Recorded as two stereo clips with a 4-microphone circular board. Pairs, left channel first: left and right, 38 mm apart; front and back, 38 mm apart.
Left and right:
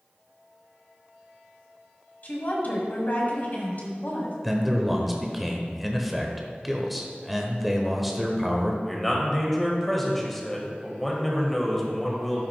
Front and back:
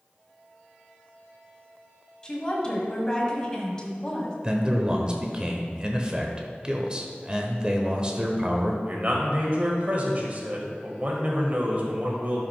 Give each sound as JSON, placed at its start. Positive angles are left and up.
{"t": 2.2, "sound": "a woman speaking", "azimuth_deg": 65, "distance_m": 2.0}
{"t": 4.4, "sound": "a man speaking", "azimuth_deg": -175, "distance_m": 0.8}
{"t": 8.8, "sound": "a man speaking", "azimuth_deg": 175, "distance_m": 1.4}